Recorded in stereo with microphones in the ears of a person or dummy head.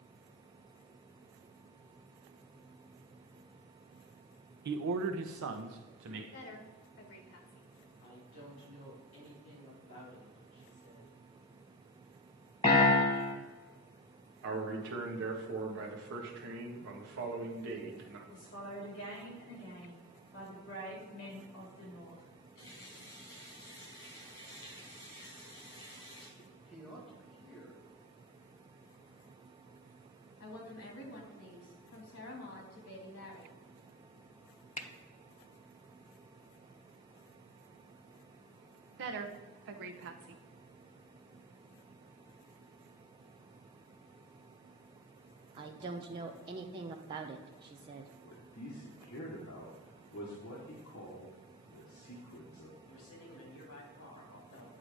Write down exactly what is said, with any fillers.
He ordered his sons to make better a great passing. I don't know anything about it, he said. I will return, therefore, by the first train on the following day to Nantes. Was followed again and again by the brave men of the north. He ought to be here. I welcome everyone, please, from Sarah Maud to Baby Larry. Better, agreed Patsy. I don't know anything about it, she said. What Beeson cared about was what he called the secrets of... We're sitting in a nearby car, although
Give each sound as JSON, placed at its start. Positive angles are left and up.
{"t": 4.7, "sound": "a man speaking", "side_deg": -60, "distance_m": 0.6}
{"t": 6.3, "sound": "a woman speaking", "side_deg": 55, "distance_m": 1.6}
{"t": 8.0, "sound": "a woman speaking", "side_deg": 45, "distance_m": 4.0}
{"t": 12.6, "sound": "a piano", "side_deg": 25, "distance_m": 1.0}
{"t": 14.4, "sound": "a man speaking", "side_deg": -65, "distance_m": 1.6}
{"t": 18.3, "sound": "a woman speaking", "side_deg": 40, "distance_m": 3.0}
{"t": 22.6, "sound": "a running tap", "side_deg": 50, "distance_m": 3.0}
{"t": 26.4, "sound": "a man speaking", "side_deg": 0, "distance_m": 2.0}
{"t": 30.4, "sound": "a woman speaking", "side_deg": 60, "distance_m": 1.9}
{"t": 34.8, "sound": "a finger snap", "side_deg": 30, "distance_m": 0.6}
{"t": 39.0, "sound": "a woman speaking", "side_deg": -65, "distance_m": 0.9}
{"t": 45.6, "sound": "a woman speaking", "side_deg": -25, "distance_m": 0.6}
{"t": 48.2, "sound": "a man speaking", "side_deg": 55, "distance_m": 1.2}
{"t": 52.9, "sound": "a man speaking", "side_deg": 50, "distance_m": 2.5}